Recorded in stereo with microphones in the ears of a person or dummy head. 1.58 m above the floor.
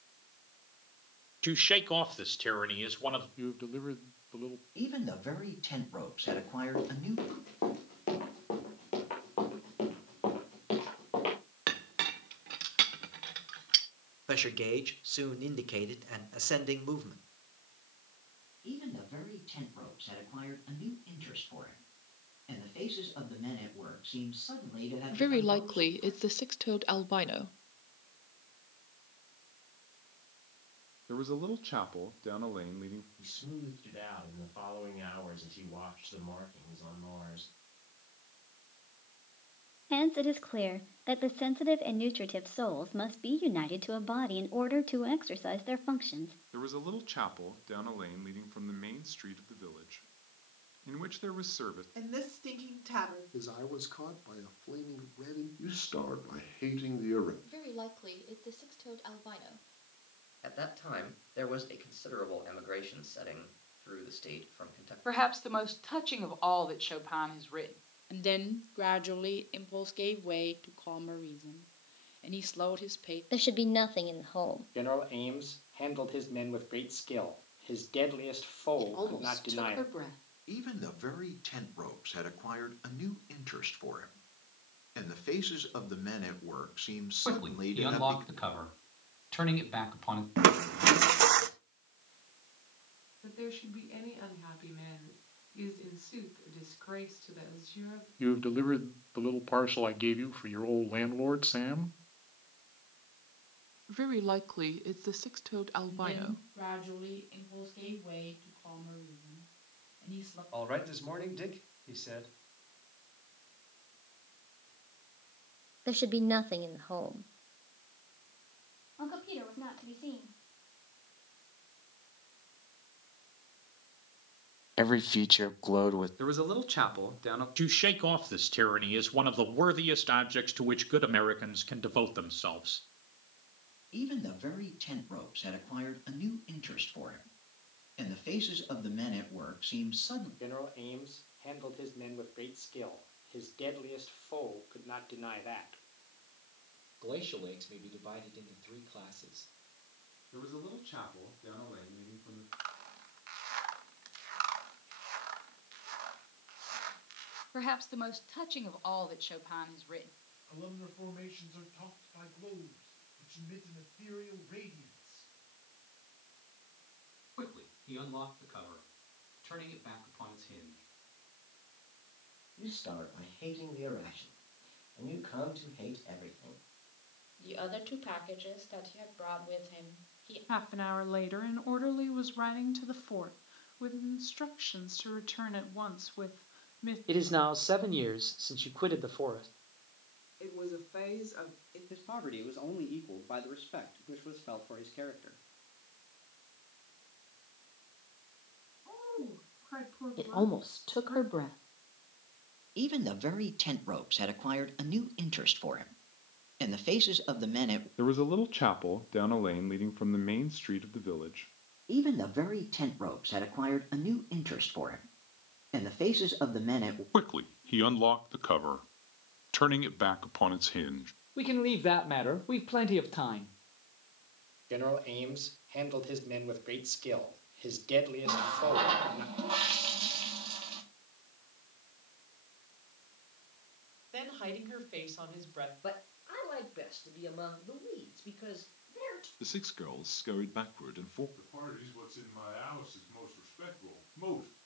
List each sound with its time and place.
1.4 s a man speaking: 15° right (ahead or behind), 0.7 m; by 3.3 s centre (ahead or behind), 2.5 m
3.4 s a man speaking: 5° left (ahead or behind), 0.9 m
4.8 s a man speaking: 10° left (ahead or behind), 3.5 m
6.3 s running footsteps: 65° left (ahead or behind), 4 m; by 11.4 s 35° left (ahead or behind), 7 m
11.7 s a clink: 40° right (ahead or behind), 0.6 m
14.3 s a man speaking: 70° right (ahead or behind), 1.7 m
18.6 s a man speaking: 40° left (ahead or behind), 8 m
25.1 s a woman speaking: 40° left (ahead or behind), 0.6 m
31.1 s a man speaking: 55° right (ahead or behind), 0.8 m
33.2 s a man speaking: 50° left (ahead or behind), 8 m
39.9 s a woman speaking: 5° left (ahead or behind), 1.0 m
46.5 s a man speaking: 65° right (ahead or behind), 1.1 m
52.0 s a woman speaking: 65° right (ahead or behind), 3 m
53.3 s a man speaking: 75° left (ahead or behind), 1.7 m
55.6 s a man speaking: 55° left (ahead or behind), 1.8 m
57.4 s a woman speaking: 20° left (ahead or behind), 3 m
60.4 s a man speaking: 50° left (ahead or behind), 3.5 m
65.0 s a woman speaking: 5° left (ahead or behind), 1.6 m
68.1 s a woman speaking: 40° left (ahead or behind), 0.9 m
73.3 s a woman speaking: 30° left (ahead or behind), 0.8 m
74.8 s a man speaking: 35° left (ahead or behind), 1.8 m
78.8 s a woman speaking: 20° left (ahead or behind), 3 m
80.5 s a man speaking: 80° left, 1.8 m
87.2 s a man speaking: centre (ahead or behind), 4.5 m
90.4 s crushing: 55° right (ahead or behind), 0.7 m
93.2 s a woman speaking: 85° left, 5.5 m
98.2 s a man speaking: 15° left (ahead or behind), 1.1 m
103.9 s a woman speaking: 65° right (ahead or behind), 0.6 m
105.9 s a woman speaking: 50° left (ahead or behind), 7 m
110.5 s a man speaking: centre (ahead or behind), 4 m
115.9 s a woman speaking: 15° right (ahead or behind), 0.6 m
119.0 s a woman speaking: 25° left (ahead or behind), 4.5 m
124.8 s a man speaking: 20° left (ahead or behind), 0.6 m
126.2 s a man speaking: 65° right (ahead or behind), 1.4 m
127.6 s a man speaking: 60° right (ahead or behind), 0.8 m
133.9 s a man speaking: 40° left (ahead or behind), 5.5 m
140.4 s a man speaking: 35° left (ahead or behind), 2.5 m
147.0 s a man speaking: 30° right (ahead or behind), 3.5 m
150.3 s a man speaking: 75° left (ahead or behind), 4.5 m
152.5 s a zipper: 50° right (ahead or behind), 1.0 m
157.5 s a woman speaking: 50° left (ahead or behind), 1.3 m
160.5 s a man speaking: 55° left (ahead or behind), 5.5 m
167.4 s a man speaking: 70° left (ahead or behind), 6.5 m
172.6 s a man speaking: 40° left (ahead or behind), 5.5 m
177.4 s a woman speaking: 35° left (ahead or behind), 3.5 m
180.5 s a woman speaking: 75° left (ahead or behind), 1.4 m
187.1 s a man speaking: 20° right (ahead or behind), 1.3 m
190.4 s a woman speaking: 65° left (ahead or behind), 3 m
191.9 s a man speaking: 45° left (ahead or behind), 1.5 m
198.8 s a woman speaking: 10° left (ahead or behind), 10 m
200.2 s a woman speaking: 30° left (ahead or behind), 0.7 m
202.8 s a man speaking: 40° right (ahead or behind), 1.1 m
208.0 s a man speaking: 45° left (ahead or behind), 0.6 m
211.9 s a man speaking: 10° right (ahead or behind), 1.0 m
217.1 s a man speaking: 75° left (ahead or behind), 0.7 m
221.4 s a man speaking: 30° left (ahead or behind), 0.6 m
224.7 s a man speaking: 55° right (ahead or behind), 3 m
228.2 s a running tap: 35° right (ahead or behind), 1.7 m
234.1 s a woman speaking: 45° right (ahead or behind), 4 m
235.8 s a man speaking: 50° left (ahead or behind), 2 m
239.4 s a man speaking: 60° left (ahead or behind), 1.0 m
241.4 s a man speaking: 75° left (ahead or behind), 4.5 m